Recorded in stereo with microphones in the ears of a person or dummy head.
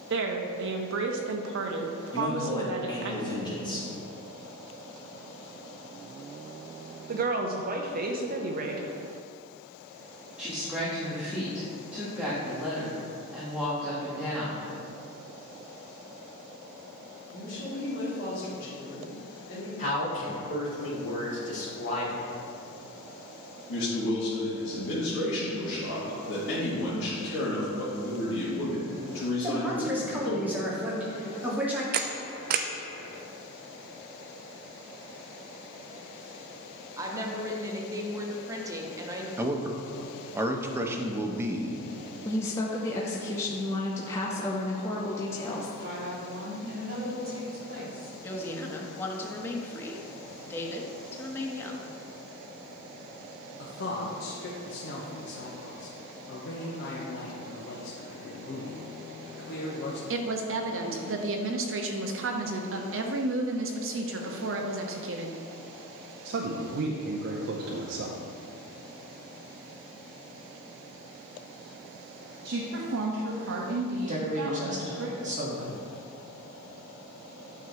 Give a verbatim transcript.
There, they embraced and parted, promising that if vengeance. The girl's white-faced at any rate. She sprang to her feet, took back the letter, and walked up and down. You shall be my foster children. How can earthly words describe it? Mister Wilson, it is administration, Roshana, that anyone should care enough about the liberty of women to resign. The monstrous calumnies are afoot, of which I... I've never written anything worth printing, and I... However, our expression will be... When he spoke of the execution, he wanted to pass over the horrible details. And another will take its place. Josiana wanted to remain free. David to remain young. A fog stripped the snow from the sidewalks. A rain iron light in the lights moving. It was evident that the administration was cognizant of every move in this procedure before it was executed. Suddenly, we came very close to my son. She performed her part in the decorator's estimate.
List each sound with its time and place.
0.1 s a woman speaking: 70° right (ahead or behind), 0.9 m
2.1 s a man speaking: 20° left (ahead or behind), 1.8 m
7.1 s a woman speaking: 45° right (ahead or behind), 0.8 m
10.4 s a woman speaking: 5° right (ahead or behind), 1.3 m
17.3 s a woman speaking: 55° left (ahead or behind), 2.5 m
19.8 s a man speaking: 45° left (ahead or behind), 3 m
23.7 s a man speaking: 75° left (ahead or behind), 3 m
29.4 s a man speaking: 5° right (ahead or behind), 1.8 m
31.9 s a camera shutter: 45° right (ahead or behind), 0.5 m
37.0 s a woman speaking: 15° right (ahead or behind), 0.9 m
39.4 s a man speaking: 15° right (ahead or behind), 0.7 m
42.2 s a woman speaking: 15° left (ahead or behind), 0.6 m
45.8 s a woman speaking: 50° right (ahead or behind), 3 m
48.2 s a woman speaking: 10° left (ahead or behind), 1.0 m
53.6 s a man speaking: 55° left (ahead or behind), 1.0 m
60.1 s a woman speaking: 65° right (ahead or behind), 0.9 m
66.2 s a man speaking: 60° right (ahead or behind), 0.6 m
72.5 s a woman speaking: 75° right (ahead or behind), 1.0 m
74.1 s a man speaking: 40° right (ahead or behind), 1.7 m